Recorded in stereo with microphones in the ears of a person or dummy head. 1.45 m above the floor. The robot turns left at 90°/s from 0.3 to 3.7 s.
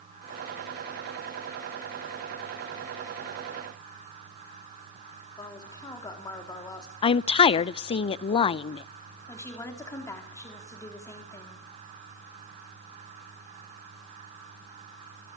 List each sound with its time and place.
5.4 s a woman speaking: 20° left (ahead or behind), 4 m
7.0 s a woman speaking: 30° left (ahead or behind), 0.6 m
9.3 s a woman speaking: 15° left (ahead or behind), 3.5 m